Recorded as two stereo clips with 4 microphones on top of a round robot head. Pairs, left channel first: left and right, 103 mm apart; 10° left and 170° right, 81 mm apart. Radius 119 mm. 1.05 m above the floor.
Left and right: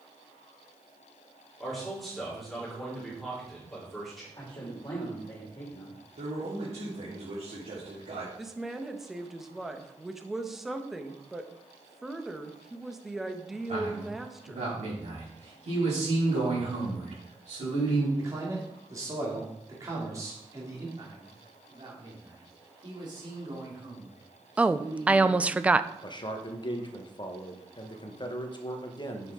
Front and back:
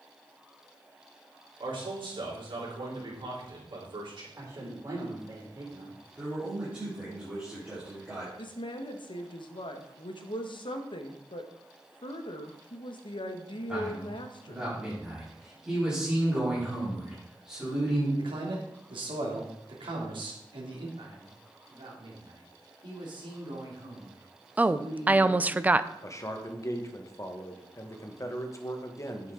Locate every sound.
1.6 s a man speaking: straight behind, 4 m
4.4 s a man speaking: 150° left, 3 m
6.2 s a man speaking: 100° right, 3.5 m
8.4 s a woman speaking: 5° right, 1.1 m
13.7 s a man speaking: 90° right, 5 m
18.2 s a man speaking: 150° right, 2.5 m
21.0 s a man speaking: 140° right, 3 m
24.6 s a woman speaking: 145° right, 0.5 m
26.0 s a man speaking: 55° left, 1.5 m